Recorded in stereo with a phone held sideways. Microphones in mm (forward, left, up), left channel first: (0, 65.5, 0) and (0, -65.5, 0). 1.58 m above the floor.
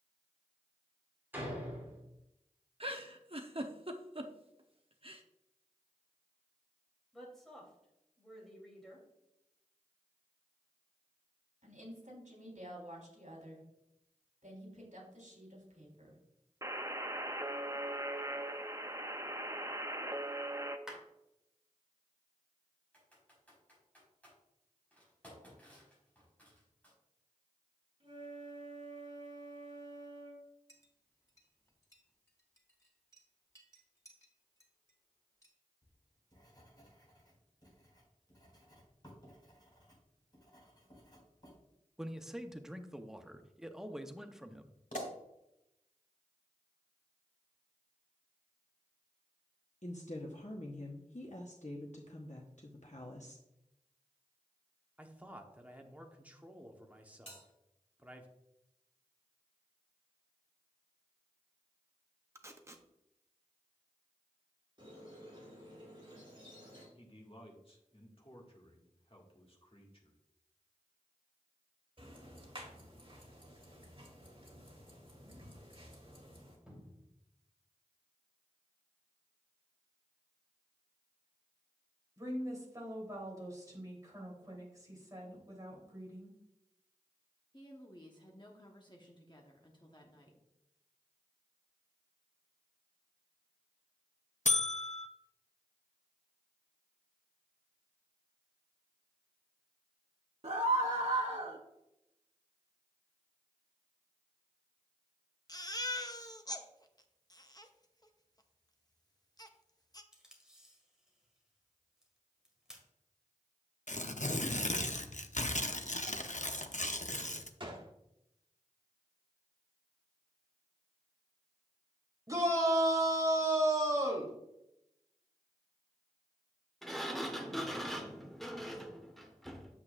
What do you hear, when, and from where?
1.3 s a door slam: 15° right (ahead or behind), 2.5 m
2.8 s a giggle: 45° right (ahead or behind), 0.7 m
7.1 s a woman speaking: centre (ahead or behind), 3 m
11.6 s a woman speaking: 65° right (ahead or behind), 3.5 m
16.6 s a buzzer: 25° right (ahead or behind), 0.5 m
20.9 s a clap: 5° right (ahead or behind), 2.5 m
22.9 s typing on a keyboard: 10° left (ahead or behind), 4 m
28.0 s a flute: 40° right (ahead or behind), 4 m
30.7 s a clink: 20° left (ahead or behind), 1.5 m
35.8 s writing: 30° left (ahead or behind), 4 m
42.0 s a man speaking: 5° right (ahead or behind), 0.7 m
44.9 s a pop: 85° left, 2.5 m
49.8 s a woman speaking: 60° left (ahead or behind), 0.9 m
55.0 s a man speaking: 10° right (ahead or behind), 1.0 m
57.3 s a bell: 45° left (ahead or behind), 4 m
62.4 s tape being pulled: 20° right (ahead or behind), 0.7 m
64.8 s a squeak: 35° right (ahead or behind), 3.5 m
67.0 s a man speaking: 45° left (ahead or behind), 1.7 m
72.0 s ticking: 40° right (ahead or behind), 1.8 m
76.7 s a cupboard door: 5° right (ahead or behind), 2 m
82.2 s a woman speaking: 25° right (ahead or behind), 3 m
87.5 s a woman speaking: 35° left (ahead or behind), 0.9 m
94.5 s a buzzer: 60° left (ahead or behind), 0.5 m
100.4 s a scream: 55° right (ahead or behind), 0.7 m
105.5 s a baby crying: 30° left (ahead or behind), 0.6 m
110.1 s tape being pulled: 5° right (ahead or behind), 1.9 m
113.9 s tearing paper: 65° left (ahead or behind), 0.6 m
117.6 s a gunshot: 40° right (ahead or behind), 0.9 m
122.3 s a shout: 25° right (ahead or behind), 2 m
126.8 s a sliding door: centre (ahead or behind), 0.9 m